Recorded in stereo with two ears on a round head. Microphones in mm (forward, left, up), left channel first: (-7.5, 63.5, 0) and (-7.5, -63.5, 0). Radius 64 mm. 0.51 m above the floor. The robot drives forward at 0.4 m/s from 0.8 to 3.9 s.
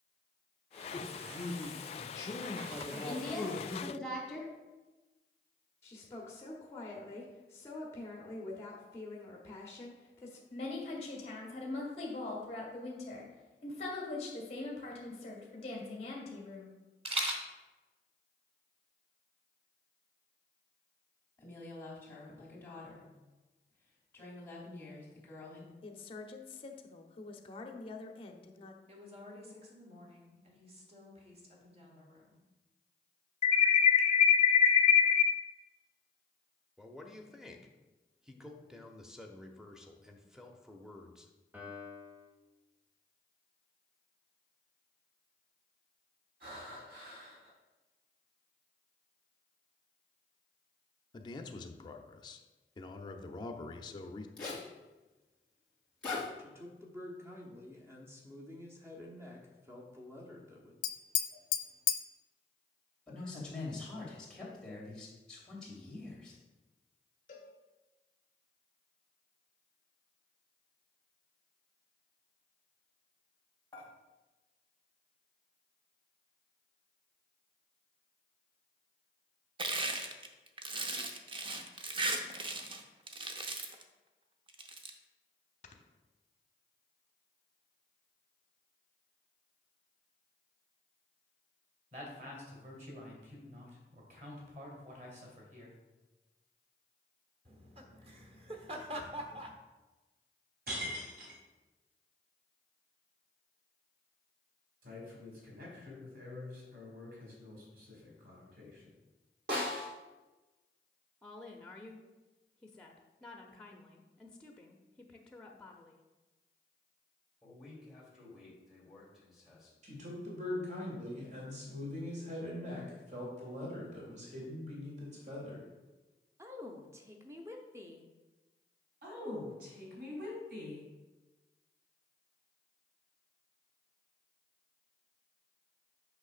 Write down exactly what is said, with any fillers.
India, to the doctor. She spoke so quietly, so apparently without feeling or passion. This Many country towns had a monthly ball throughout the winter, in some of which the same apartments served for dancing and tea room. Amelia loved her like a daughter. During eleven years, the girl had... The insurgent sentinel who was guarding the other end did not... It was already six in the morning, and he still paced up and down the room. Well, what do you think? He gulped down the sudden reversal and felt for words. A dance was in progress in honor of the robbery, so re- He took the bird kindly and, smoothing his head and neck, felt the letter that would... But no such man as Hart has kept there these twenty years. That fast virtue I impute not, or count part of what I suffer here. Aside from its connection with Eros, our work has no specific connotation. All in, are you? He said, not unkindly, and stooping, he picked her up bodily. For week after week they worked incessantly. She took the bird kindly, and, smoothing his head and neck, felt the letter that was hidden beneath its feather. Oh, take me with thee. Oh, take me with thee.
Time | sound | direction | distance
0.9 | a man speaking | 20° left (ahead or behind) | 1.1 m
2.9 | a woman speaking | 5° left (ahead or behind) | 2.5 m
5.8 | a woman speaking | 20° left (ahead or behind) | 1.1 m
10.5 | a woman speaking | 45° left (ahead or behind) | 1.9 m
17.1 | a rattle | 40° right (ahead or behind) | 1.2 m
21.4 | a woman speaking | 15° left (ahead or behind) | 3 m
25.8 | a woman speaking | 40° left (ahead or behind) | 0.9 m
28.9 | a woman speaking | 45° right (ahead or behind) | 1.7 m
33.4 | an alarm | 45° left (ahead or behind) | 1.3 m
36.8 | a man speaking | 5° right (ahead or behind) | 0.7 m
41.5 | a piano | 10° right (ahead or behind) | 1.1 m
46.4 | breathing | 75° right (ahead or behind) | 4 m
51.1 | a man speaking | 30° left (ahead or behind) | 0.7 m
54.4 | a zipper | 5° left (ahead or behind) | 2.5 m
56.4 | a man speaking | 20° right (ahead or behind) | 1.1 m
60.8 | tapping | 75° left (ahead or behind) | 0.7 m
63.1 | a man speaking | 5° left (ahead or behind) | 3 m
67.3 | a cowbell | 60° left (ahead or behind) | 1.6 m
73.7 | dishes clattering | 25° left (ahead or behind) | 2 m
79.6 | crushing | 35° right (ahead or behind) | 0.7 m
85.6 | snoring | 50° left (ahead or behind) | 1.0 m
91.9 | a man speaking | 50° right (ahead or behind) | 2.5 m
97.5 | laughter | 40° right (ahead or behind) | 1.1 m
100.7 | breaking glass | 75° right (ahead or behind) | 2 m
104.8 | a man speaking | 70° right (ahead or behind) | 3.5 m
109.5 | a snare drum | 75° right (ahead or behind) | 3 m
111.2 | a woman speaking | 5° left (ahead or behind) | 0.6 m
117.4 | a man speaking | 5° right (ahead or behind) | 2.5 m
119.8 | a man speaking | 50° right (ahead or behind) | 2.5 m
126.4 | a woman speaking | 20° right (ahead or behind) | 0.7 m
129.0 | a woman speaking | 70° right (ahead or behind) | 4 m